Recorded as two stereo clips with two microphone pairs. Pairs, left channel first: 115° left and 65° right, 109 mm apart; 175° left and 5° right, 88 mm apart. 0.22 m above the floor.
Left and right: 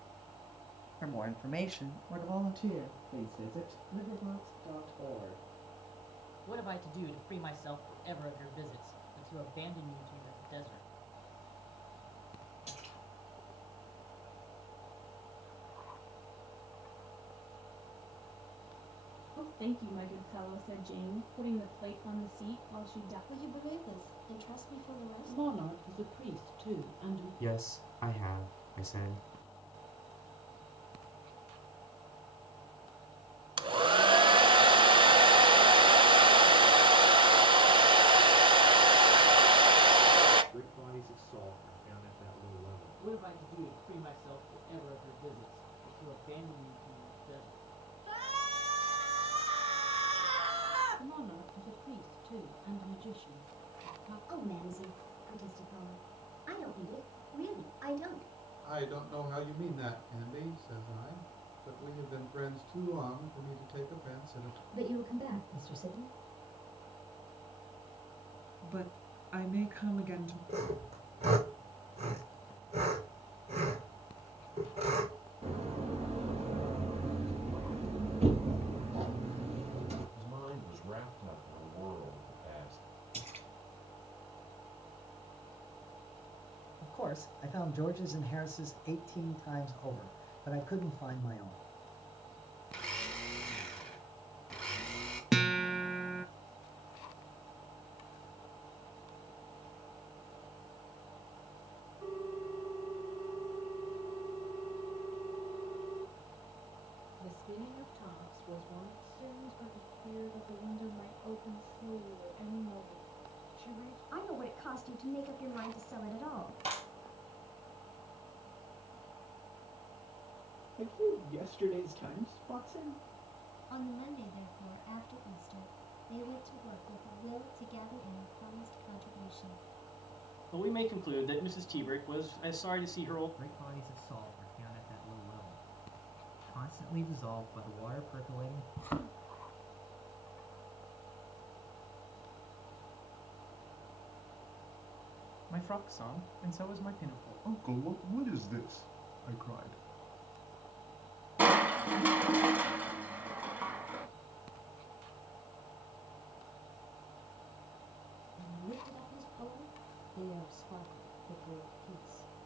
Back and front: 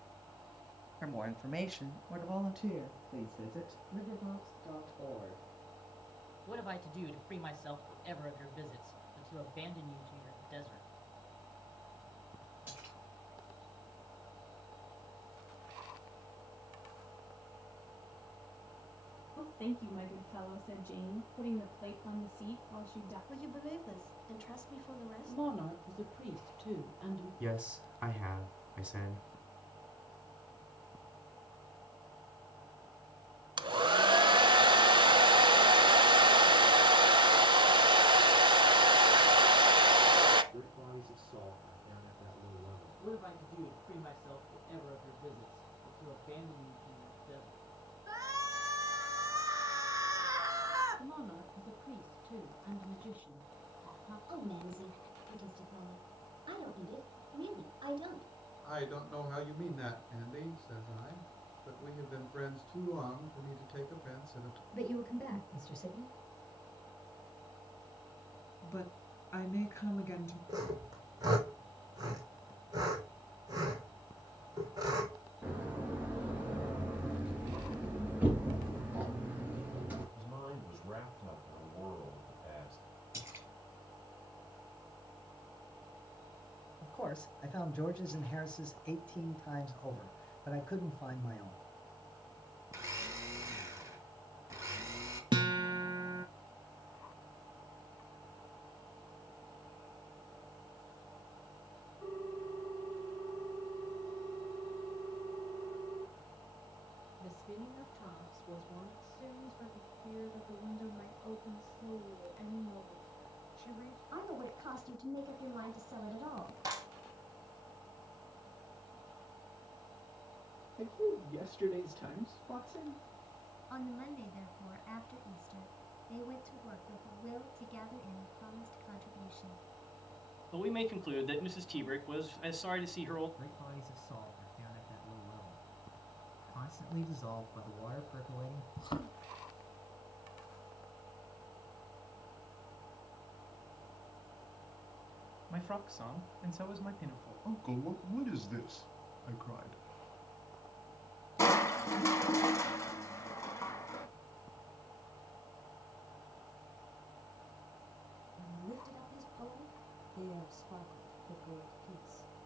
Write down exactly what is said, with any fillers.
For more information or to volunteer, please visit LibriVox dot org. What have I to do to free myself forever of your visits, but to abandon you to your desert? Oh, thank you, my good fellow, said Jane, putting the plate on the seat while she ducked. Will you believe this, and trust me for the rest? Monarch is a priest, too, and you... Yes, I have, I said. Great bodies of salt are down at that low level. What have I to do to free myself forever of your visits, but to abandon you to your desert? The monarch is a priest, too, and a magician. Oh, Mamsie, protested Paula. I don't need it. Really, I don't. I don't know how you mean that, Andy, says I. But we have been friends too long for me to take offense at a... But you will come back, Mister Sidney. But I may come again to... Of course, I found George's and Harris's eighteen times over, but I couldn't find my own. The skimming of tops was one soon but the fear that the window might open slowly at any moment. She reached... I know what it cost you to make up your mind to sell it at all. Include yesterday's times, Watson? On the Monday, therefore, after Easter, they went to work with a will to gather in the promised contribution. Well, we may conclude that Missus Tebrick was as sorry to see her old... Great bodies of salt are found at that low level, constantly dissolved by the water percolating... My frock's on, and so is my pinafore. Uncle, what, what is this? I cried. When he lifted up his pole, there sparkled the gold piece.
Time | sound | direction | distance
1.0 | a woman speaking | 90° left | 1.2 m
6.5 | a man speaking | 115° left | 1.3 m
12.7 | a splash | 75° right | 4 m
19.4 | a woman speaking | 120° right | 5 m
23.3 | a woman speaking | 100° left | 1.4 m
25.3 | a woman speaking | 90° right | 5 m
27.4 | a man speaking | 65° left | 2 m
33.6 | a hair dryer | 30° right | 0.5 m
40.5 | a man speaking | 5° left | 3.5 m
43.0 | a man speaking | 120° right | 3 m
48.1 | a shout | 50° right | 2.5 m
51.0 | a woman speaking | 75° right | 2.5 m
54.3 | a woman speaking | 5° right | 3.5 m
58.6 | a man speaking | 105° right | 3 m
64.7 | a woman speaking | 110° right | 3.5 m
68.6 | a woman speaking | 130° right | 2.5 m
70.5 | sawing | 50° right | 3.5 m
75.4 | a door slam | 75° right | 3 m
80.2 | a man speaking | 100° right | 6 m
83.1 | a splash | 65° right | 4.5 m
86.8 | a man speaking | 125° left | 1.2 m
92.7 | a blender | 30° left | 2 m
95.3 | a guitar | 20° left | 1.1 m
102.0 | a ringtone | 115° right | 4.5 m
107.2 | a woman speaking | 95° right | 5.5 m
109.0 | a woman speaking | 100° right | 4 m
114.1 | a woman speaking | 25° left | 2 m
116.6 | a clap | 55° right | 4 m
120.8 | a man speaking | 80° right | 5 m
123.7 | a woman speaking | 100° left | 1.8 m
130.5 | a man speaking | 85° left | 1.3 m
133.4 | a man speaking | straight behind | 1.6 m
138.8 | a thud | 175° right | 1.0 m
145.5 | a man speaking | 65° left | 1.2 m
147.4 | a man speaking | 95° right | 1.3 m
151.4 | crushing | 140° right | 0.6 m
158.4 | a woman speaking | 45° right | 2 m